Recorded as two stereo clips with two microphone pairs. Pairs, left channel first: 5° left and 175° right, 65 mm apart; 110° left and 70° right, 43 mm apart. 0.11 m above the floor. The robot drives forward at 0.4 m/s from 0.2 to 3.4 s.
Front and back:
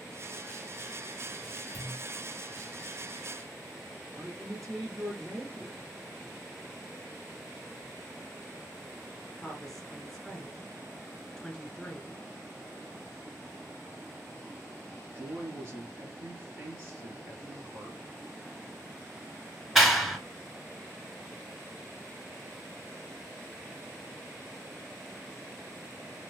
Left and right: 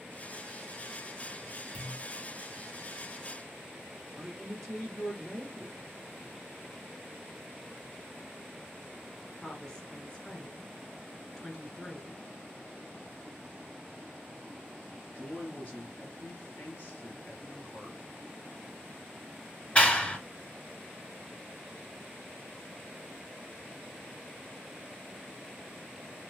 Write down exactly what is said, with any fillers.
Imitate your example. Papas in Spain, twenty-three. Joy was in every face and every heart.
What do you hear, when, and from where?
1.7 s a pop: 170° left, 1.8 m
4.2 s a man speaking: 175° right, 2 m
9.4 s a woman speaking: 80° left, 1.1 m
15.1 s a man speaking: 150° left, 2.5 m
19.8 s a clap: 100° left, 1.1 m